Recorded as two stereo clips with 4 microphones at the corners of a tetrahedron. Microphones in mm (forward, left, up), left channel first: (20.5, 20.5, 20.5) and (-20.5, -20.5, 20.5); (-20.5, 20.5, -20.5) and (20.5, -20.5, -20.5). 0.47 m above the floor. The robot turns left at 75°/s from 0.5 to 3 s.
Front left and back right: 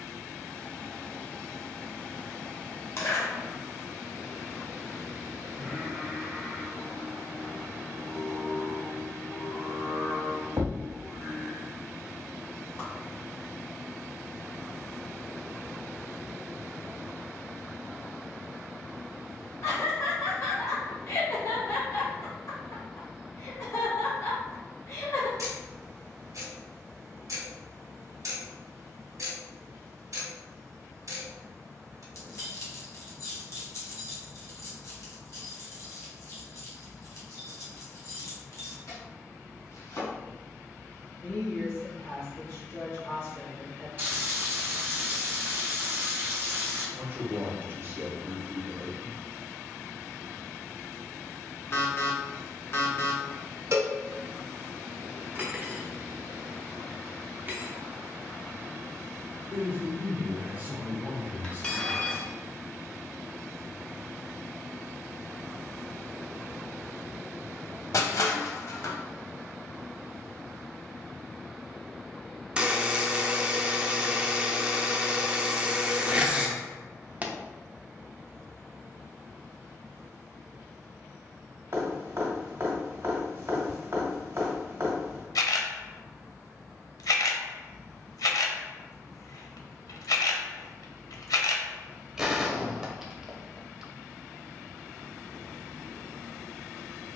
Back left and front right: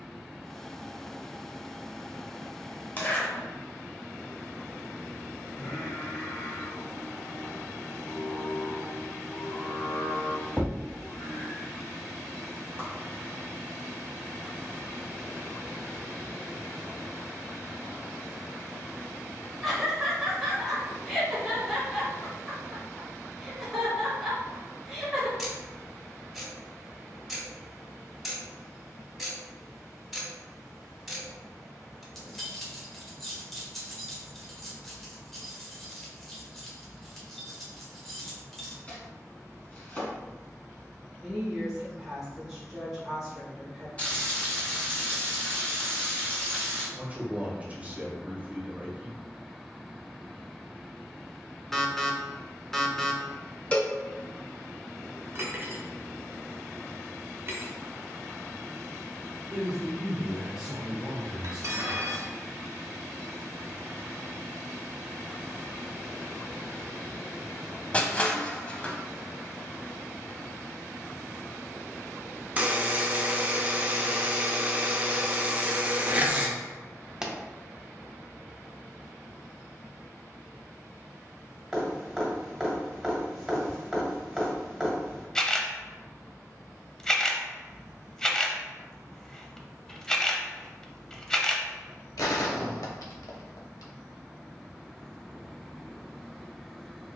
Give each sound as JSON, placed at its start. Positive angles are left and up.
{"t": 3.0, "sound": "a zipper", "azimuth_deg": 80, "distance_m": 1.0}
{"t": 5.5, "sound": "singing", "azimuth_deg": 135, "distance_m": 1.4}
{"t": 10.6, "sound": "a thud", "azimuth_deg": -150, "distance_m": 1.1}
{"t": 12.8, "sound": "a whoosh", "azimuth_deg": 10, "distance_m": 1.6}
{"t": 19.6, "sound": "laughter", "azimuth_deg": 40, "distance_m": 1.8}
{"t": 25.4, "sound": "ticking", "azimuth_deg": -135, "distance_m": 1.3}
{"t": 32.1, "sound": "keys jangling", "azimuth_deg": 50, "distance_m": 1.3}
{"t": 38.9, "sound": "chopping", "azimuth_deg": 70, "distance_m": 1.5}
{"t": 41.2, "sound": "a woman speaking", "azimuth_deg": 35, "distance_m": 1.2}
{"t": 44.0, "sound": "frying", "azimuth_deg": -170, "distance_m": 1.7}
{"t": 47.0, "sound": "a man speaking", "azimuth_deg": -100, "distance_m": 1.1}
{"t": 51.7, "sound": "an alarm", "azimuth_deg": 55, "distance_m": 0.7}
{"t": 53.7, "sound": "a cowbell", "azimuth_deg": -160, "distance_m": 0.7}
{"t": 55.4, "sound": "cutlery clinking", "azimuth_deg": -80, "distance_m": 0.7}
{"t": 59.5, "sound": "a man speaking", "azimuth_deg": -115, "distance_m": 1.6}
{"t": 61.4, "sound": "cutlery clinking", "azimuth_deg": -20, "distance_m": 0.8}
{"t": 67.9, "sound": "crushing", "azimuth_deg": 70, "distance_m": 0.6}
{"t": 72.6, "sound": "a buzzer", "azimuth_deg": -80, "distance_m": 0.6}
{"t": 77.2, "sound": "a pop", "azimuth_deg": -110, "distance_m": 0.5}
{"t": 81.7, "sound": "dripping", "azimuth_deg": -135, "distance_m": 1.9}
{"t": 85.3, "sound": "a camera shutter", "azimuth_deg": 55, "distance_m": 0.6}
{"t": 92.2, "sound": "a gunshot", "azimuth_deg": 145, "distance_m": 0.7}